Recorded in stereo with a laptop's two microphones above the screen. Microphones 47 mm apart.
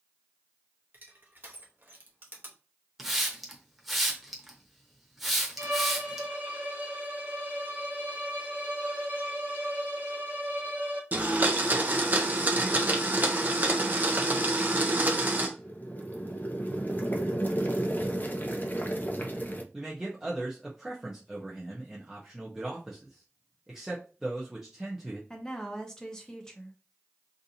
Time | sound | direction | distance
0.9 | crushing | 50° right (ahead or behind) | 0.7 m
3.0 | a hiss | 5° right (ahead or behind) | 0.8 m
5.6 | a violin | 40° right (ahead or behind) | 1.6 m
11.1 | a blender | 40° right (ahead or behind) | 0.7 m
15.6 | boiling | 40° left (ahead or behind) | 0.5 m
19.7 | a man speaking | 10° right (ahead or behind) | 0.7 m
25.3 | a woman speaking | 15° left (ahead or behind) | 0.7 m